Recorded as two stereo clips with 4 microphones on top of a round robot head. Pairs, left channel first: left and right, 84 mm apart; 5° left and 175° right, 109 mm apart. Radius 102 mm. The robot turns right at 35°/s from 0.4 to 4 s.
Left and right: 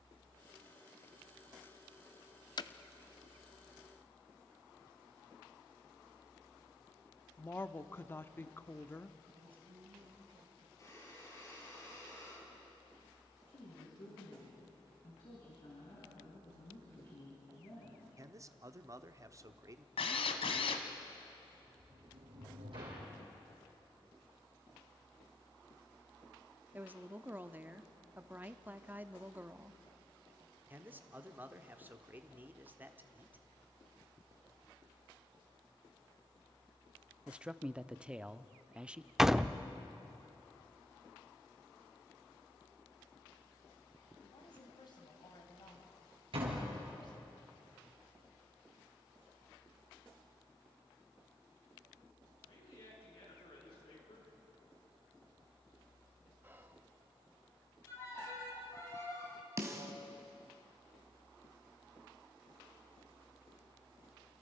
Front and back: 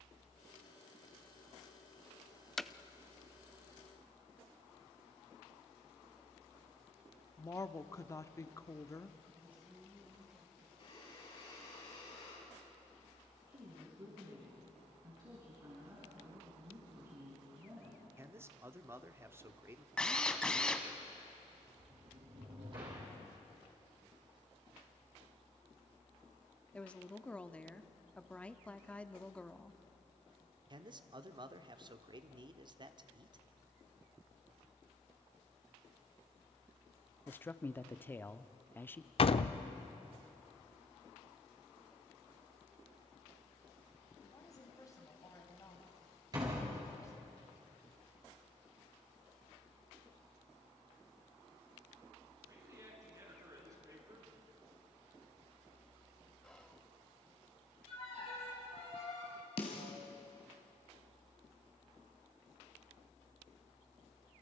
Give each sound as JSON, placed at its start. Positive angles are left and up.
{"t": 2.6, "sound": "hammering", "azimuth_deg": 90, "distance_m": 0.7}
{"t": 7.4, "sound": "a woman speaking", "azimuth_deg": 45, "distance_m": 0.9}
{"t": 9.3, "sound": "a woman speaking", "azimuth_deg": -100, "distance_m": 3.0}
{"t": 10.8, "sound": "breathing", "azimuth_deg": 40, "distance_m": 7.5}
{"t": 13.5, "sound": "a woman speaking", "azimuth_deg": 135, "distance_m": 5.5}
{"t": 18.2, "sound": "a man speaking", "azimuth_deg": -120, "distance_m": 1.0}
{"t": 20.0, "sound": "a drill", "azimuth_deg": 85, "distance_m": 1.6}
{"t": 21.6, "sound": "a sliding door", "azimuth_deg": -125, "distance_m": 6.0}
{"t": 26.7, "sound": "a woman speaking", "azimuth_deg": -60, "distance_m": 1.0}
{"t": 30.7, "sound": "a man speaking", "azimuth_deg": -150, "distance_m": 1.2}
{"t": 37.3, "sound": "a man speaking", "azimuth_deg": -35, "distance_m": 0.7}
{"t": 39.2, "sound": "a door slam", "azimuth_deg": -5, "distance_m": 0.8}
{"t": 44.2, "sound": "a woman speaking", "azimuth_deg": 60, "distance_m": 4.5}
{"t": 46.3, "sound": "a door slam", "azimuth_deg": -115, "distance_m": 5.5}
{"t": 52.5, "sound": "a man speaking", "azimuth_deg": 125, "distance_m": 6.5}
{"t": 56.4, "sound": "whispering", "azimuth_deg": -70, "distance_m": 1.1}
{"t": 57.9, "sound": "a violin", "azimuth_deg": 35, "distance_m": 7.0}
{"t": 59.6, "sound": "a snare drum", "azimuth_deg": -35, "distance_m": 2.5}